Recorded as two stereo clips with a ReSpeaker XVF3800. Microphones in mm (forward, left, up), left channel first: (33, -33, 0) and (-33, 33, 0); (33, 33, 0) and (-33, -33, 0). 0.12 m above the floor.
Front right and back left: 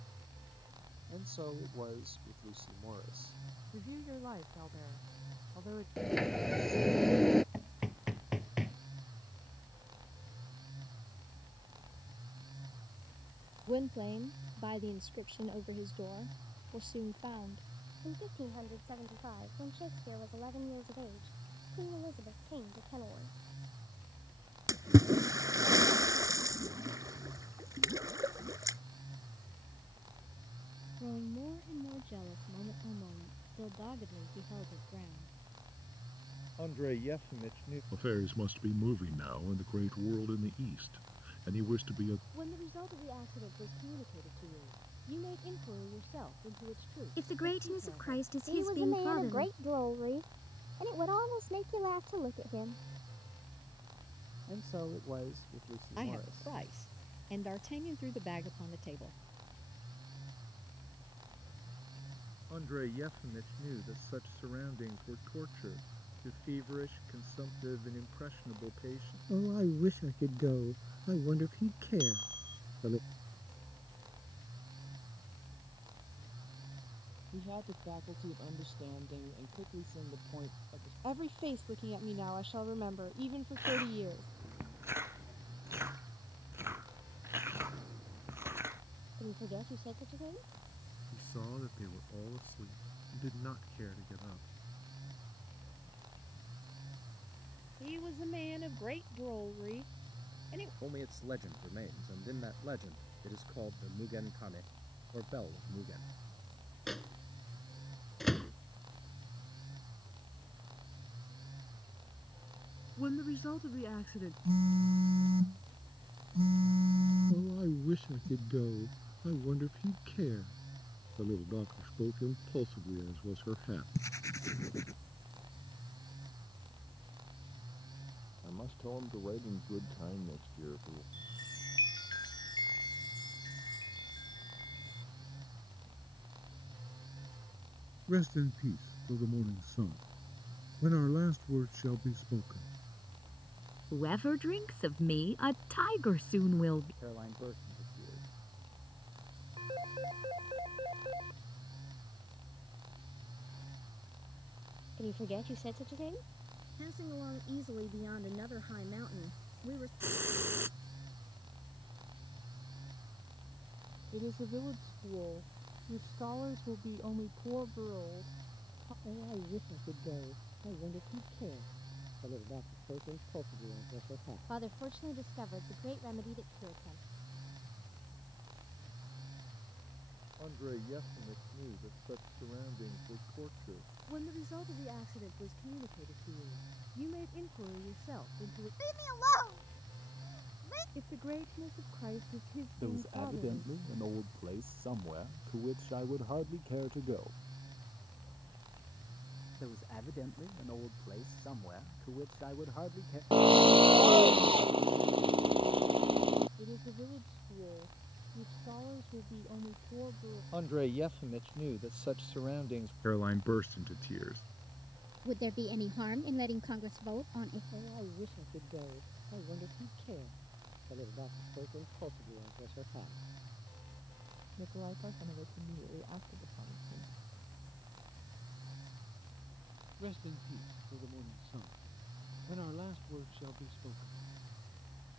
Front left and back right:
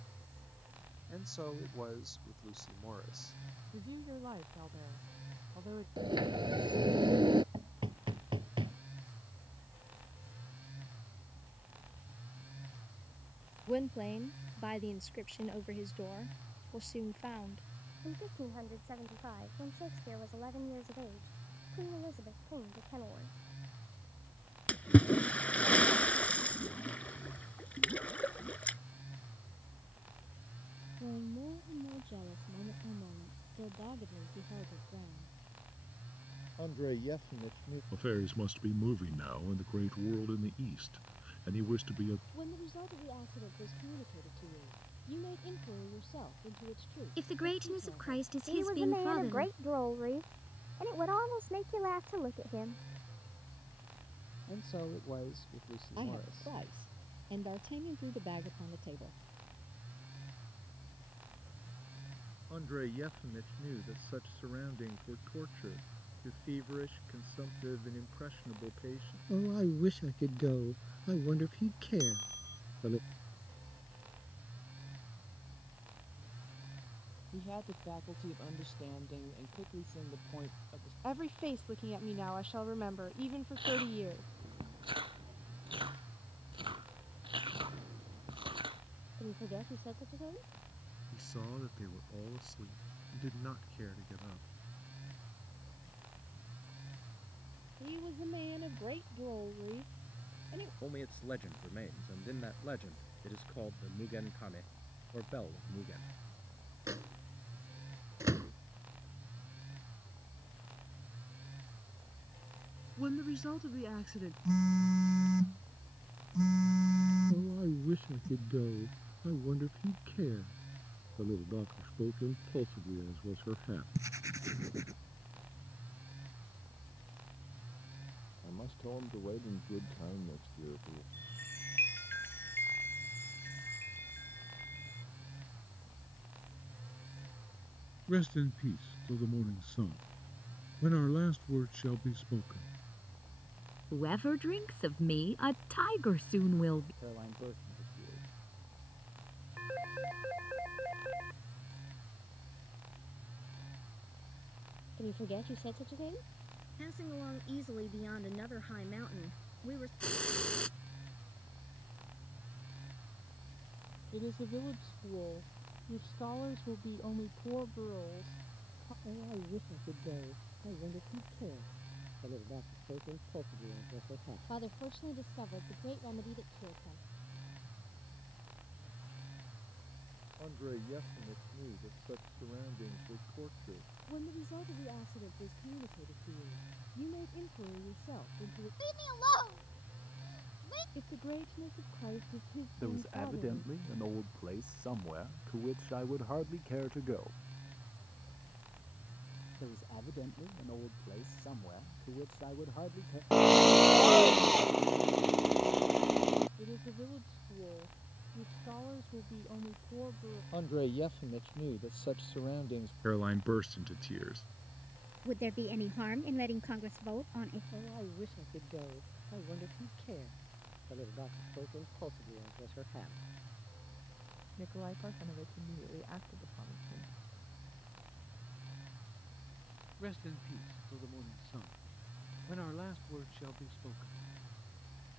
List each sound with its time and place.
1.1 s a man speaking: 140° left
3.7 s a woman speaking: 175° right
6.0 s a sliding door: 130° right
7.5 s knocking: 140° right
13.7 s a woman speaking: 135° left
18.0 s a woman speaking: 170° left
24.7 s a splash: 110° left
31.0 s a woman speaking: 150° right
36.6 s a man speaking: 15° left
37.9 s a man speaking: 165° left
42.3 s a woman speaking: 65° left
47.2 s a woman speaking: 55° right
48.5 s a woman speaking: 155° left
54.5 s a man speaking: 75° left
56.0 s a woman speaking: 140° right
62.5 s a man speaking: 170° left
69.3 s a man speaking: 135° left
72.0 s a bell: 175° left
77.3 s a woman speaking: 125° left
81.0 s a woman speaking: 145° left
83.6 s chewing: 160° right
89.2 s a woman speaking: 155° left
91.1 s a man speaking: 55° right
97.8 s a woman speaking: 135° right
100.8 s a man speaking: 110° left
106.9 s a microwave: 130° right
113.0 s a woman speaking: 65° right
114.5 s a phone buzzing: 140° left
117.3 s a man speaking: 130° right
123.9 s writing: 90° right
128.4 s a man speaking: 30° left
131.1 s a chime: 15° right
138.1 s a man speaking: 115° left
143.9 s a woman speaking: straight ahead
147.0 s a man speaking: 165° right
149.6 s a phone ringing: 150° left
155.0 s a woman speaking: 40° left
156.8 s a woman speaking: 125° left
160.0 s a hiss: 110° left
164.1 s a woman speaking: 85° left
169.0 s a man speaking: 145° right
174.5 s a woman speaking: 55° left
180.4 s a man speaking: straight behind
184.1 s a woman speaking: 50° left
188.8 s a shout: 15° left
190.9 s a woman speaking: 75° left
192.8 s a man speaking: 145° left
199.6 s a man speaking: 30° left
203.3 s a drill: 135° left
206.6 s a woman speaking: 145° left
210.5 s a man speaking: 55° left
213.0 s a man speaking: 55° right
215.2 s a woman speaking: 165° left
217.7 s a man speaking: 130° left
224.6 s a woman speaking: 140° left
230.0 s a man speaking: 130° left